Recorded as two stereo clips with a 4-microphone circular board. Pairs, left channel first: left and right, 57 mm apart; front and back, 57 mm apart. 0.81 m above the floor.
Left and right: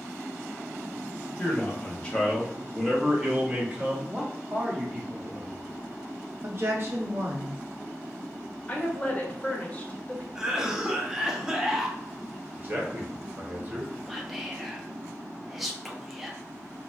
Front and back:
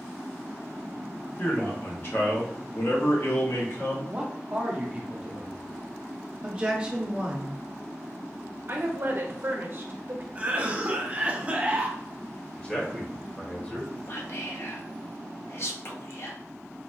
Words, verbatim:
Fear not, my child, whatever ill may come. What are you people doing? Objection one. I have let it furnished. Exactly, I answered. Manera es tuya.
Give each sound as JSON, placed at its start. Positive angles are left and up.
{"t": 1.4, "sound": "a man speaking", "azimuth_deg": 45, "distance_m": 1.3}
{"t": 4.1, "sound": "a man speaking", "azimuth_deg": -155, "distance_m": 0.9}
{"t": 6.4, "sound": "a woman speaking", "azimuth_deg": -115, "distance_m": 0.9}
{"t": 8.7, "sound": "a woman speaking", "azimuth_deg": 145, "distance_m": 0.9}
{"t": 10.3, "sound": "a cough", "azimuth_deg": -155, "distance_m": 0.7}
{"t": 12.5, "sound": "a man speaking", "azimuth_deg": -60, "distance_m": 1.1}
{"t": 14.1, "sound": "whispering", "azimuth_deg": -5, "distance_m": 0.7}